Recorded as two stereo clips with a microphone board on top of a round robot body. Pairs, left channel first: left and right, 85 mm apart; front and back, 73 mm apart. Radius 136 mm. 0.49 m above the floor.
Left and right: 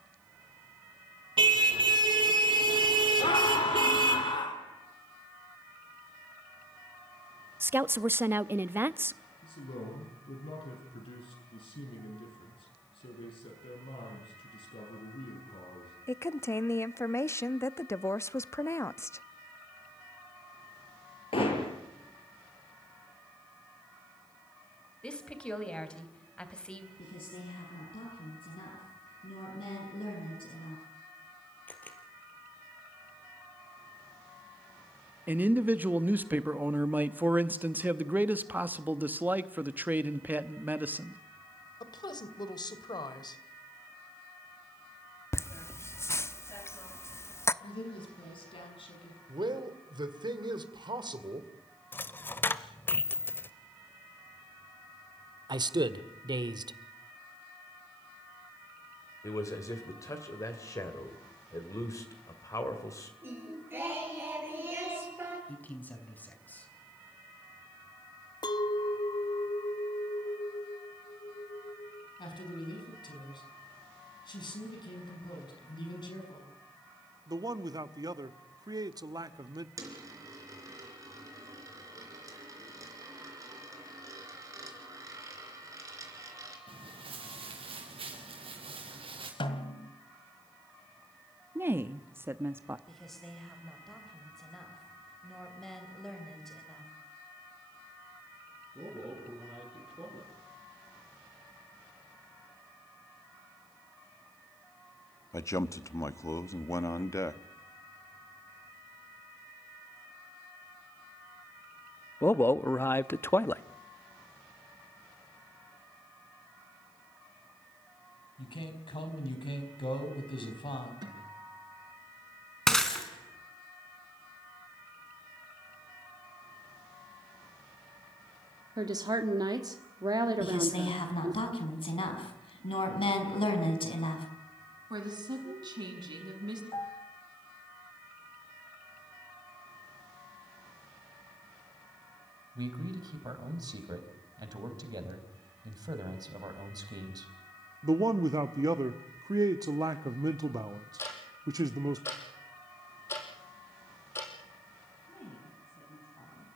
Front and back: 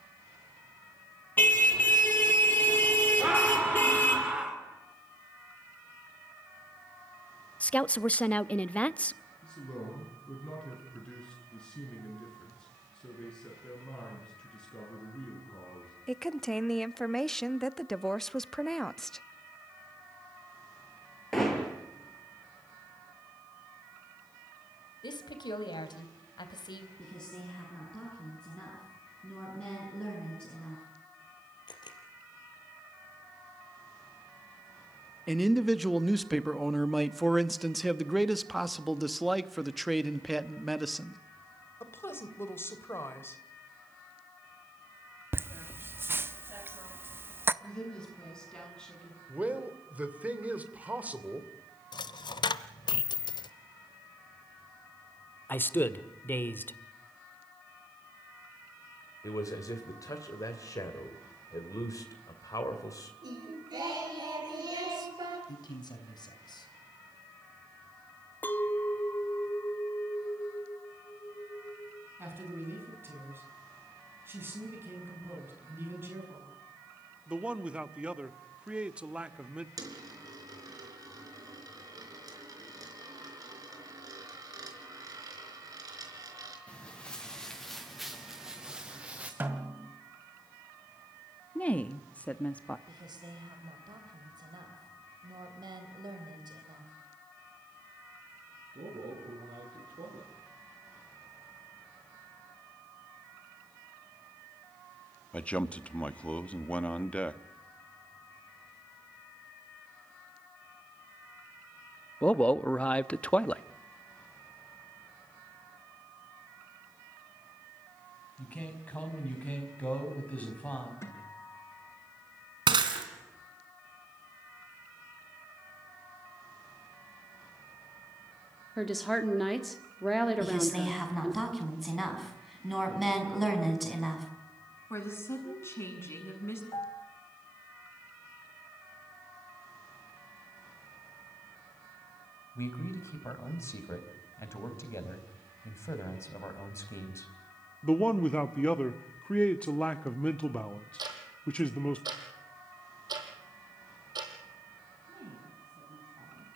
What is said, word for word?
Scouts were sent out in advance. This alone would not have produced the seeming indifference, so they set their minds to discover the real cause. It contained the information that the divorce was pronounced. This peculiarity I perceive because they have not documents enough, nor men learned enough. An individual newspaper owner might, for instance, have the greatest possible dislike for the trade in patent medicine. A pleasant little surprise. Well, the thing is possible. I stood, dazed. It was as if the touch of that shadow had loosed a powerful spell. eighteen seventy-six. After the relief of tears, she soon became composed and even cheerful. The one without the other creates a lack of mid. Nay, said Miss Butt. Because they have not documents enough, nor men learned enough. Bobo provides the trouble. I jumped into my clothes and went on deck. Bobo arrived at twilight. You can't come and you can't go, but there's a fog. Her disheartened knights rallied around her. Because they have not documents enough, nor men learned enough. Where the sudden changing of Miss... We agreed to keep our own secret and to work together in furtherance of our own schemes. The one without the other creates a lack of mental balance, which is the most...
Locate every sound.
1.4 s a car horn: 65° right, 7 m
3.2 s a scream: 105° left, 2.5 m
7.6 s a woman speaking: 55° right, 0.8 m
9.4 s a man speaking: 80° left, 6.5 m
16.1 s a woman speaking: 80° left, 0.7 m
21.3 s hammering: 85° left, 8 m
25.0 s a woman speaking: 10° left, 3.5 m
27.0 s a woman speaking: 75° left, 7 m
31.7 s a camera shutter: 15° left, 3 m
35.3 s a man speaking: 90° right, 1.1 m
41.8 s a woman speaking: 55° left, 2.5 m
45.3 s laughter: 135° left, 1.0 m
47.6 s a woman speaking: 80° left, 7.5 m
49.3 s a man speaking: 110° right, 2.5 m
51.9 s a dropped coin: 20° left, 0.6 m
55.5 s a man speaking: 60° right, 1.6 m
59.2 s a man speaking: 40° left, 2.5 m
63.2 s singing: 155° right, 7.5 m
65.5 s a man speaking: 20° left, 4.5 m
68.4 s a clink: 65° left, 1.1 m
72.2 s a man speaking: 120° left, 7 m
77.3 s a man speaking: 110° right, 1.4 m
79.8 s a dropped coin: 145° right, 4.5 m
86.7 s footsteps: 70° right, 5.5 m; by 89.3 s 110° right, 5.5 m
89.4 s a snare drum: 115° left, 2.0 m
91.5 s a woman speaking: 55° right, 1.1 m
92.9 s a woman speaking: 175° left, 4 m
98.8 s a man speaking: 170° right, 7.5 m
105.3 s a man speaking: 65° left, 1.2 m
112.2 s a man speaking: 55° left, 0.8 m
118.4 s a man speaking: 70° left, 5.5 m
121.0 s a guitar: 50° right, 7 m
122.7 s breaking glass: 175° left, 3.5 m
128.8 s a woman speaking: 90° right, 1.8 m
130.4 s a woman speaking: 90° left, 6 m
134.9 s a woman speaking: 55° right, 7.5 m
136.7 s a piano: 40° left, 3 m
142.6 s a man speaking: 50° right, 4.5 m
147.8 s a man speaking: 70° right, 1.1 m
151.0 s ticking: 150° left, 4 m
155.1 s a woman speaking: 150° left, 6 m